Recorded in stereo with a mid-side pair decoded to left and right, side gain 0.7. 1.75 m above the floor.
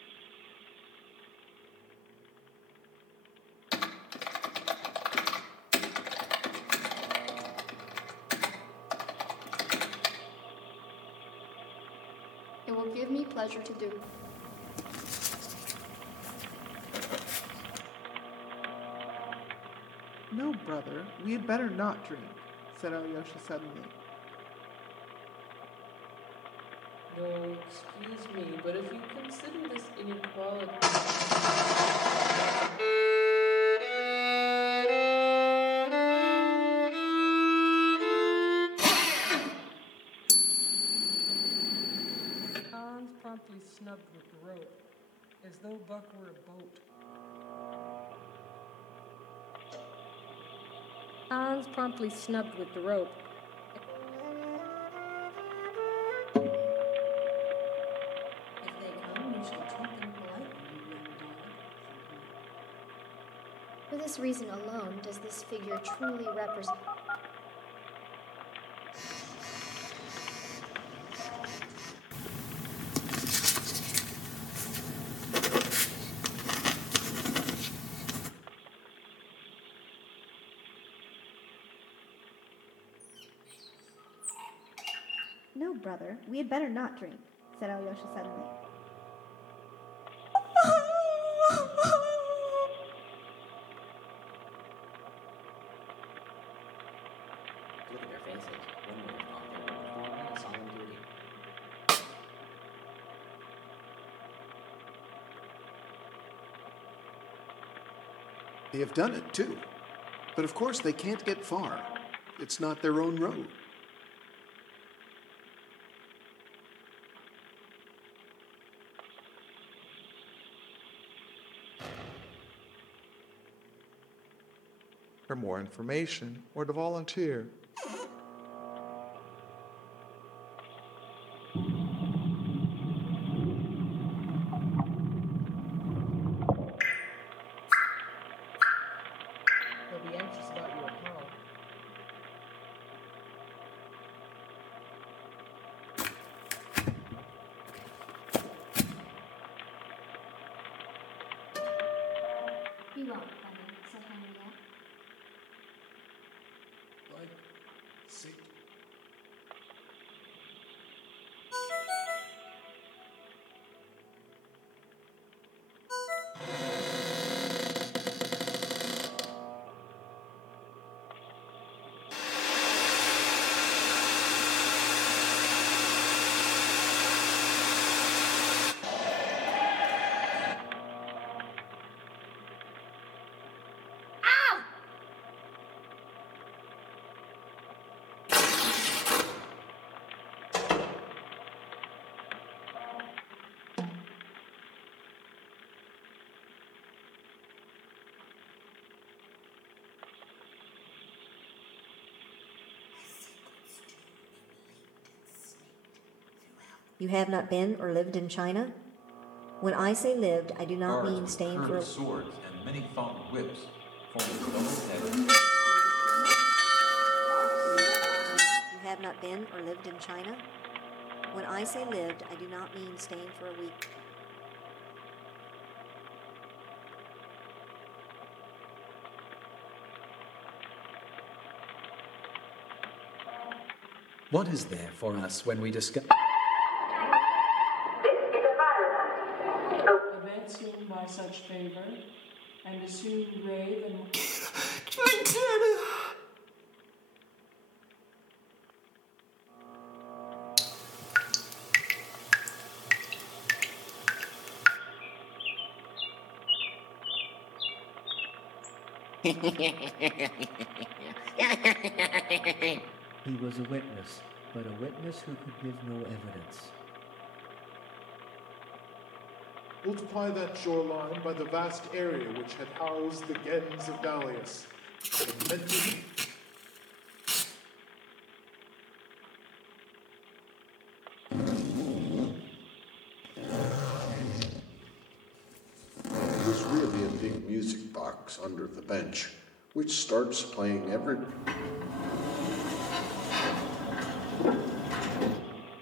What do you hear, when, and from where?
3.7 s typing on a keyboard: 55° left, 1.1 m
12.7 s a woman speaking: 55° left, 1.3 m
14.0 s writing: 60° left, 0.6 m
20.3 s a woman speaking: 35° left, 0.5 m
27.1 s a woman speaking: 70° left, 2 m
30.8 s sawing: 40° left, 1.0 m
32.8 s a violin: 20° left, 0.9 m
38.8 s a drill: 45° left, 1.5 m
40.3 s a chime: 60° left, 1.7 m
42.7 s a woman speaking: 10° left, 1.3 m
49.7 s a cowbell: 10° left, 1.5 m
51.3 s a woman speaking: 35° left, 0.6 m
53.9 s a flute: 70° right, 0.5 m
56.4 s a guitar: 30° left, 0.8 m
58.6 s a woman speaking: 70° left, 2.5 m
63.9 s a woman speaking: straight ahead, 0.9 m
65.7 s a phone buzzing: 30° left, 0.8 m
72.1 s writing: 25° left, 0.8 m
83.0 s a bird: 15° left, 1.4 m
85.5 s a woman speaking: 35° left, 0.5 m
90.3 s crying: 20° left, 0.7 m
97.9 s a man speaking: 65° left, 2.0 m
101.9 s a snare drum: 40° right, 0.5 m
108.7 s a man speaking: 25° left, 0.5 m
121.8 s an explosion: 5° right, 0.8 m
125.3 s a woman speaking: straight ahead, 0.5 m
127.8 s a cupboard door: 20° left, 1.1 m
131.6 s breathing: 5° right, 1.0 m
136.8 s dripping: 65° left, 1.8 m
139.9 s a woman speaking: 20° left, 1.1 m
146.0 s tearing paper: 55° left, 0.7 m
151.6 s a guitar: 60° left, 1.8 m
152.9 s a woman speaking: 70° left, 2.5 m
157.1 s a man speaking: 70° left, 1.4 m
161.5 s a ringtone: 55° left, 2 m
166.3 s a cupboard door: 10° left, 0.8 m
172.1 s a hair dryer: 55° left, 0.7 m
178.8 s a shout: 60° left, 1.4 m
184.2 s a shout: 15° right, 0.7 m
188.3 s tearing paper: 70° left, 1.8 m
190.5 s a door slam: 55° left, 2 m
193.8 s a snare drum: 15° right, 0.8 m
202.9 s whispering: 45° left, 1.0 m
207.0 s a woman speaking: 35° right, 0.5 m
210.9 s a man speaking: 65° left, 2.5 m
214.2 s a chime: 10° left, 0.7 m
218.7 s a woman speaking: 5° right, 0.5 m
223.8 s a finger snap: 5° left, 1.2 m
234.3 s a man speaking: 15° left, 1.0 m
236.1 s a fire alarm: 40° left, 1.5 m
240.1 s a woman speaking: 60° left, 2 m
244.1 s a sneeze: 10° right, 0.9 m
250.6 s dripping: 5° left, 0.6 m
255.0 s a bird: 35° left, 0.7 m
259.2 s laughter: 35° left, 0.5 m
263.2 s a man speaking: 15° right, 0.7 m
269.8 s a man speaking: 65° left, 1.8 m
275.0 s tape being pulled: straight ahead, 1.3 m
281.3 s a zipper: 65° left, 0.9 m
286.4 s a man speaking: 55° left, 1.8 m
291.3 s a sliding door: 55° left, 2 m
294.4 s a piano: 70° left, 1.2 m